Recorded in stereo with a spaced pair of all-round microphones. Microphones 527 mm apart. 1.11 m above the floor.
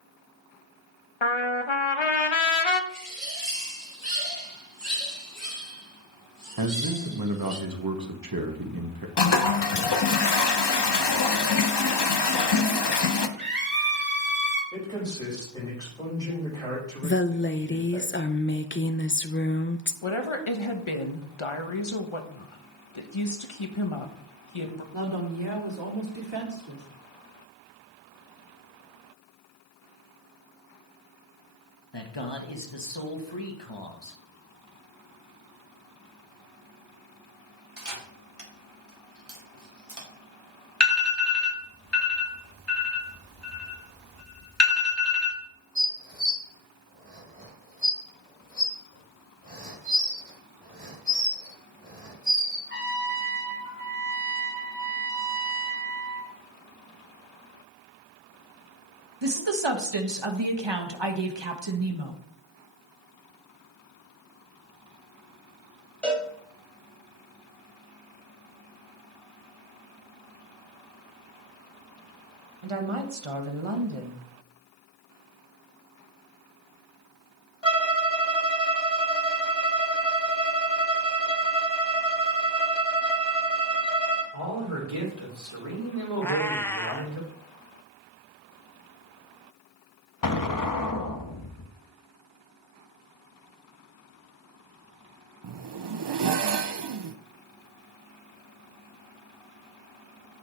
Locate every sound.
1.2 s a trumpet: 55° left (ahead or behind), 0.9 m
2.9 s a bird: 15° right (ahead or behind), 5 m
6.6 s a man speaking: 40° right (ahead or behind), 1.4 m
9.2 s a toilet flushing: 50° left (ahead or behind), 0.7 m
13.4 s a scream: 65° right (ahead or behind), 2.5 m
14.7 s a man speaking: 5° left (ahead or behind), 5.5 m
17.0 s a woman speaking: 20° left (ahead or behind), 0.5 m
20.0 s a woman speaking: 60° left (ahead or behind), 1.2 m
24.9 s a woman speaking: 50° right (ahead or behind), 2.5 m
31.9 s a man speaking: 50° left (ahead or behind), 1.6 m
37.8 s a camera shutter: 75° right (ahead or behind), 2.5 m
40.8 s an alarm: 30° left (ahead or behind), 3 m
45.8 s dishes clattering: 15° right (ahead or behind), 4 m
52.7 s a trumpet: 20° left (ahead or behind), 2.5 m
59.2 s a woman speaking: 50° right (ahead or behind), 1.3 m
66.0 s a cowbell: centre (ahead or behind), 4 m
72.6 s a woman speaking: 65° right (ahead or behind), 1.5 m
77.6 s a violin: 50° left (ahead or behind), 1.3 m
84.3 s a man speaking: 80° right, 2.5 m
86.2 s a cat meowing: 5° left (ahead or behind), 0.5 m
90.2 s an explosion: 40° left (ahead or behind), 0.7 m
95.4 s a zipper: 50° right (ahead or behind), 0.5 m